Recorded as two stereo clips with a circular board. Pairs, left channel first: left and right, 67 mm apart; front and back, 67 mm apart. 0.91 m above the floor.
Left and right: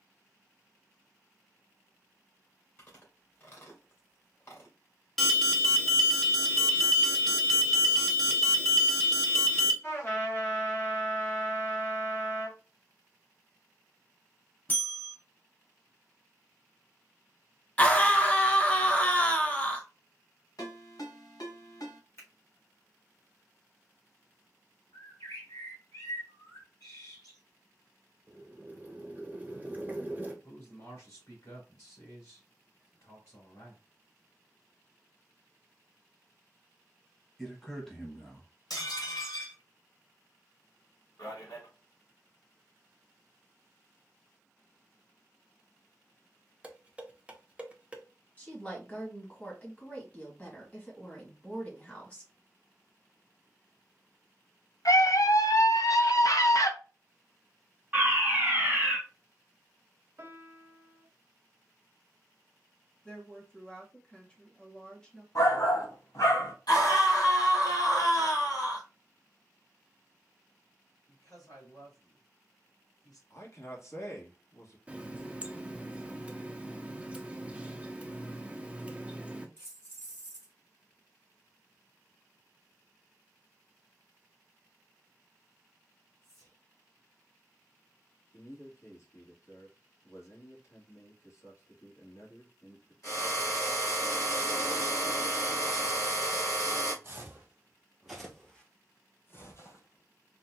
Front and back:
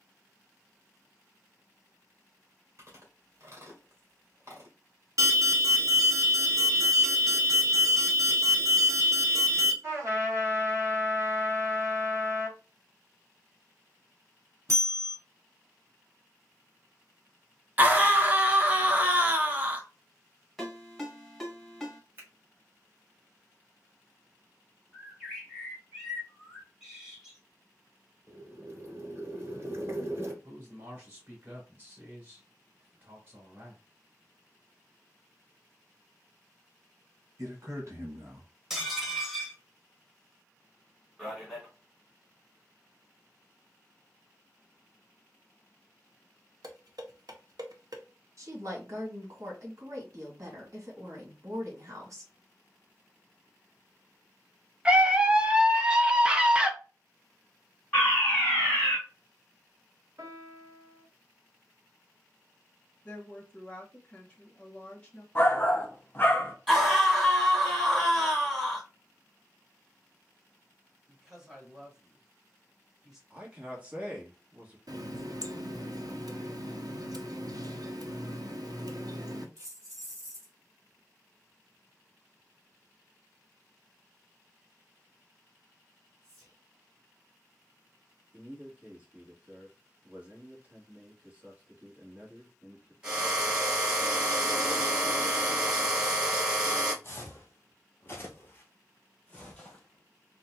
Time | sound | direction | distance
2.8 | chewing | 135° left | 1.9 m
5.2 | an alarm | 175° left | 0.8 m
9.8 | a trumpet | 145° left | 2 m
14.7 | a bell | 150° left | 1.8 m
17.8 | a scream | 140° left | 0.7 m
20.6 | a ringtone | 95° left | 1.7 m
22.2 | a finger snap | 130° left | 2.0 m
24.9 | a bird | 105° left | 2.5 m
28.3 | boiling | 145° right | 0.8 m
30.4 | a man speaking | 115° left | 2.5 m
37.4 | a man speaking | 175° left | 1.3 m
38.7 | dishes clattering | 100° left | 2.5 m
41.2 | a man speaking | 100° left | 2 m
46.6 | dishes clattering | 160° right | 0.7 m
48.4 | a woman speaking | 155° left | 1.6 m
54.9 | a scream | 110° left | 0.6 m
57.9 | a fire alarm | 55° right | 1.8 m
60.2 | a piano | 135° right | 0.9 m
63.0 | a woman speaking | 30° left | 0.8 m
65.3 | a shout | 60° left | 1.1 m
66.7 | a scream | 100° left | 2 m
71.1 | a woman speaking | 105° left | 2.5 m
73.3 | a man speaking | 115° left | 1.3 m
74.9 | a running tap | 160° right | 0.6 m
79.6 | keys jangling | 145° left | 1.5 m
86.2 | whispering | 125° left | 1.6 m
88.3 | a man speaking | 115° left | 1.4 m
93.0 | a drill | 105° left | 1.8 m
97.0 | footsteps | 40° right | 1.4 m